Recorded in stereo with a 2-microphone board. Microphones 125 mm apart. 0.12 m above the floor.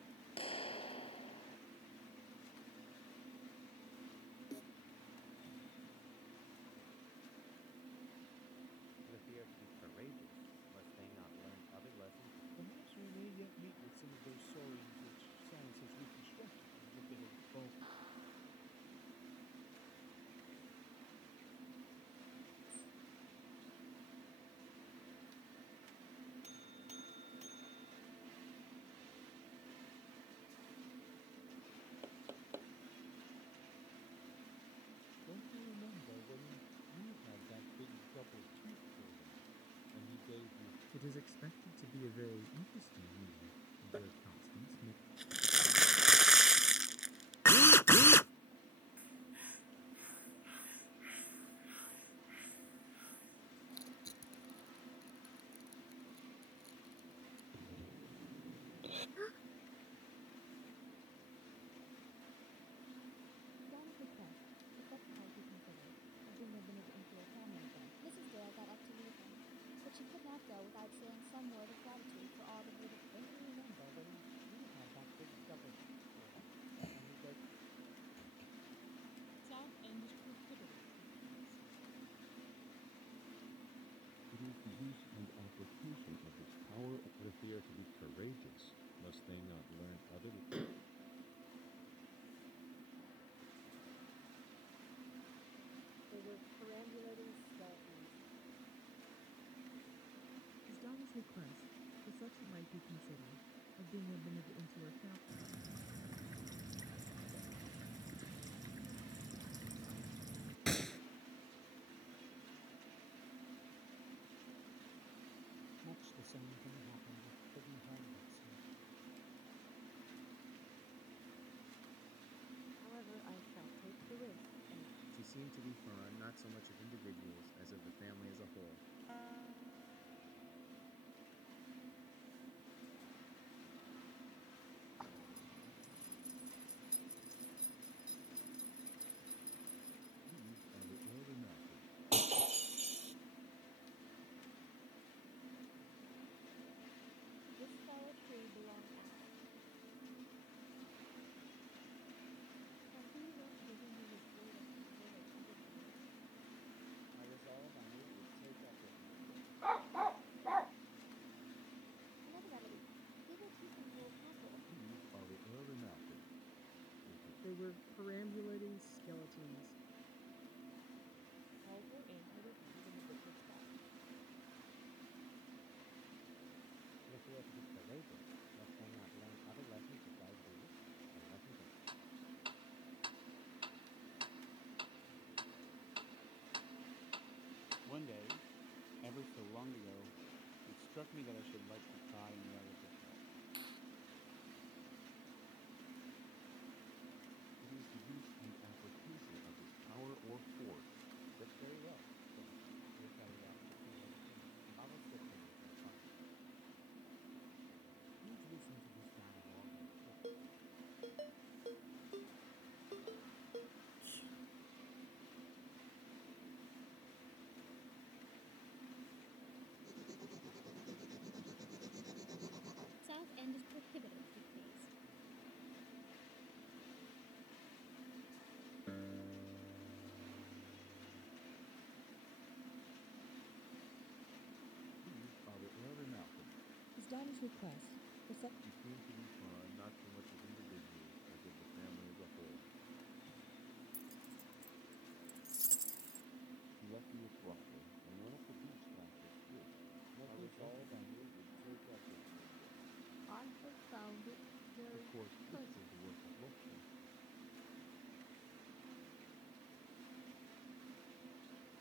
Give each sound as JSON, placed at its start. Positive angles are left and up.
{"t": 0.4, "sound": "a clap", "side_deg": 50}
{"t": 4.5, "sound": "a snare drum", "side_deg": 35}
{"t": 9.1, "sound": "a man speaking", "side_deg": -15}
{"t": 12.6, "sound": "a man speaking", "side_deg": 55}
{"t": 17.8, "sound": "a gunshot", "side_deg": -45}
{"t": 22.7, "sound": "a bird", "side_deg": -40}
{"t": 26.4, "sound": "a buzzer", "side_deg": -65}
{"t": 32.0, "sound": "knocking", "side_deg": -20}
{"t": 35.3, "sound": "a man speaking", "side_deg": 50}
{"t": 40.9, "sound": "a man speaking", "side_deg": 20}
{"t": 43.9, "sound": "crumpling", "side_deg": -5}
{"t": 47.5, "sound": "a drill", "side_deg": 20}
{"t": 49.0, "sound": "a bird", "side_deg": -10}
{"t": 53.7, "sound": "crushing", "side_deg": 30}
{"t": 57.5, "sound": "breathing", "side_deg": -70}
{"t": 59.2, "sound": "a gasp", "side_deg": 15}
{"t": 63.6, "sound": "a woman speaking", "side_deg": -80}
{"t": 68.0, "sound": "a woman speaking", "side_deg": -35}
{"t": 73.1, "sound": "a man speaking", "side_deg": -40}
{"t": 76.3, "sound": "a cupboard door", "side_deg": 55}
{"t": 79.4, "sound": "a woman speaking", "side_deg": 60}
{"t": 84.3, "sound": "a man speaking", "side_deg": -40}
{"t": 87.2, "sound": "a man speaking", "side_deg": 40}
{"t": 90.5, "sound": "dishes clattering", "side_deg": -10}
{"t": 96.1, "sound": "a woman speaking", "side_deg": -35}
{"t": 100.7, "sound": "a woman speaking", "side_deg": -25}
{"t": 105.3, "sound": "dripping", "side_deg": -30}
{"t": 110.7, "sound": "a gunshot", "side_deg": 5}
{"t": 115.8, "sound": "a man speaking", "side_deg": -60}
{"t": 122.8, "sound": "a woman speaking", "side_deg": 10}
{"t": 125.1, "sound": "a man speaking", "side_deg": -25}
{"t": 129.1, "sound": "a guitar", "side_deg": 0}
{"t": 135.0, "sound": "a zipper", "side_deg": -5}
{"t": 140.3, "sound": "a man speaking", "side_deg": -40}
{"t": 142.1, "sound": "breaking glass", "side_deg": -65}
{"t": 147.6, "sound": "a woman speaking", "side_deg": -65}
{"t": 152.9, "sound": "a woman speaking", "side_deg": 20}
{"t": 157.2, "sound": "a man speaking", "side_deg": -70}
{"t": 159.6, "sound": "a dog barking", "side_deg": -5}
{"t": 162.3, "sound": "a woman speaking", "side_deg": -70}
{"t": 164.7, "sound": "a man speaking", "side_deg": 10}
{"t": 167.4, "sound": "a woman speaking", "side_deg": 30}
{"t": 171.7, "sound": "a woman speaking", "side_deg": -70}
{"t": 177.1, "sound": "a man speaking", "side_deg": -15}
{"t": 181.9, "sound": "ticking", "side_deg": -45}
{"t": 187.9, "sound": "a man speaking", "side_deg": 5}
{"t": 193.6, "sound": "a clap", "side_deg": -40}
{"t": 197.6, "sound": "a man speaking", "side_deg": -35}
{"t": 201.6, "sound": "a man speaking", "side_deg": -65}
{"t": 208.2, "sound": "a man speaking", "side_deg": -45}
{"t": 210.2, "sound": "a ringtone", "side_deg": -70}
{"t": 214.0, "sound": "whispering", "side_deg": 20}
{"t": 219.8, "sound": "writing", "side_deg": -30}
{"t": 223.0, "sound": "a woman speaking", "side_deg": -55}
{"t": 228.9, "sound": "a guitar", "side_deg": 10}
{"t": 235.0, "sound": "a man speaking", "side_deg": 15}
{"t": 237.0, "sound": "a woman speaking", "side_deg": 45}
{"t": 238.6, "sound": "a man speaking", "side_deg": -15}
{"t": 243.9, "sound": "keys jangling", "side_deg": -35}
{"t": 246.8, "sound": "a man speaking", "side_deg": -65}
{"t": 250.2, "sound": "a man speaking", "side_deg": -70}
{"t": 253.3, "sound": "a woman speaking", "side_deg": 10}
{"t": 254.9, "sound": "a man speaking", "side_deg": -10}